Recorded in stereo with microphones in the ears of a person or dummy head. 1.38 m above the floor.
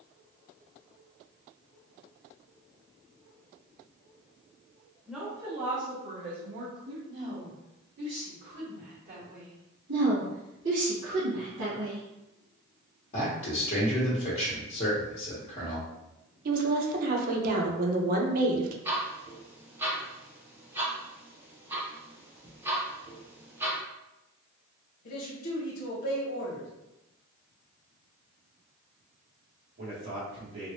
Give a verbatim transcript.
No philosopher has more clear. No, Lucy couldn't act that way. No, Lucy couldn't act that way. "Fact is stranger than fiction, certainly," said the Colonel. He was less than halfway down when the one maid of It is your duty to obey orders. When a thought conveyed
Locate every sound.
5.1 s a woman speaking: 5° left (ahead or behind), 0.8 m; by 7.0 s 70° right (ahead or behind), 1.1 m
7.1 s a woman speaking: 45° right (ahead or behind), 1.4 m
9.9 s a woman speaking: 85° right, 1.3 m
13.1 s a man speaking: 35° left (ahead or behind), 1.0 m
16.4 s a woman speaking: 55° right (ahead or behind), 0.7 m
18.9 s ticking: 10° right (ahead or behind), 0.7 m
25.1 s a man speaking: 60° left (ahead or behind), 0.8 m
29.8 s a man speaking: 60° right (ahead or behind), 1.5 m